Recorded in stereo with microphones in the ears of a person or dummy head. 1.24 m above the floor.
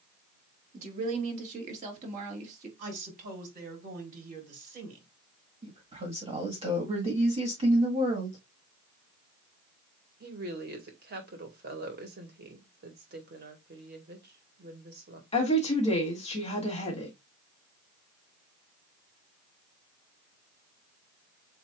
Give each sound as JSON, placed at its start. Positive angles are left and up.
{"t": 0.7, "sound": "a woman speaking", "side_deg": -40, "distance_m": 2.0}
{"t": 2.8, "sound": "a woman speaking", "side_deg": -50, "distance_m": 3.5}
{"t": 5.6, "sound": "a woman speaking", "side_deg": -30, "distance_m": 1.7}
{"t": 10.2, "sound": "a woman speaking", "side_deg": -55, "distance_m": 1.4}
{"t": 15.3, "sound": "a woman speaking", "side_deg": 35, "distance_m": 1.5}